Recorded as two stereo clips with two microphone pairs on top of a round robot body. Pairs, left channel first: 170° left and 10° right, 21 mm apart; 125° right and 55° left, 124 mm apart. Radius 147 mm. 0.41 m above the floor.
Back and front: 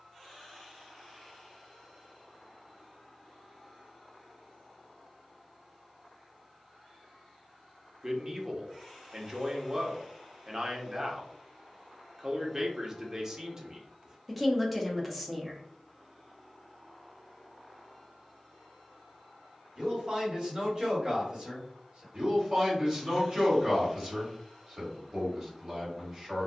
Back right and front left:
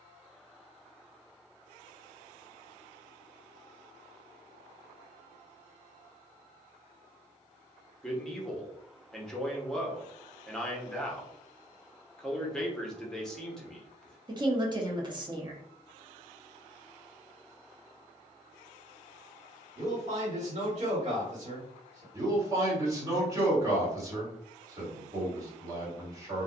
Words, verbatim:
Good and evil, and joy and woe, and I and thou. Colored vapors did they seem to me. The king looked at him with a sneer. You'll find it's no joke, officer. You'll find it's no joke, officer, said the bogus Gladwin sharply.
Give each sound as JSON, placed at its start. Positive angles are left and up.
{"t": 8.0, "sound": "a man speaking", "azimuth_deg": -55, "distance_m": 1.0}
{"t": 14.3, "sound": "a woman speaking", "azimuth_deg": 55, "distance_m": 0.9}
{"t": 19.8, "sound": "a man speaking", "azimuth_deg": 25, "distance_m": 1.8}
{"t": 22.1, "sound": "a man speaking", "azimuth_deg": -5, "distance_m": 1.8}